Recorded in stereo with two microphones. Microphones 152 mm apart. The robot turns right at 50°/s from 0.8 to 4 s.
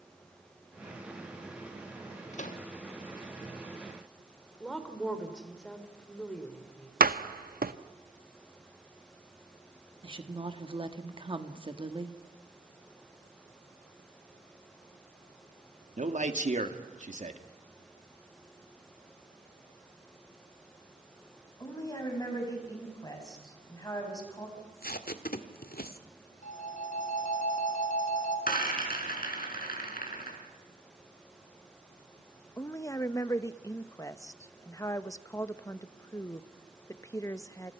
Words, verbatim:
Loch Morganton sounds familiar to me. I should not have let him come, said Lily. No lights here, she said. Only I remember the inquest and how I was called. Only I remember the inquest and how I was called upon to prove that Peters had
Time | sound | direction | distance
2.3 | a microwave | 50° left (ahead or behind) | 1.1 m
4.6 | a woman speaking | 5° left (ahead or behind) | 3 m
7.0 | a door slam | 75° right (ahead or behind) | 0.9 m
10.0 | a woman speaking | 35° right (ahead or behind) | 1.6 m
16.0 | a man speaking | 55° right (ahead or behind) | 1.9 m
21.6 | a woman speaking | 25° left (ahead or behind) | 7 m
24.6 | tape being pulled | 75° left (ahead or behind) | 1.4 m
26.4 | a phone ringing | 60° left (ahead or behind) | 5.5 m
28.5 | a rattle | 70° left (ahead or behind) | 5.5 m
32.6 | a woman speaking | 20° left (ahead or behind) | 0.9 m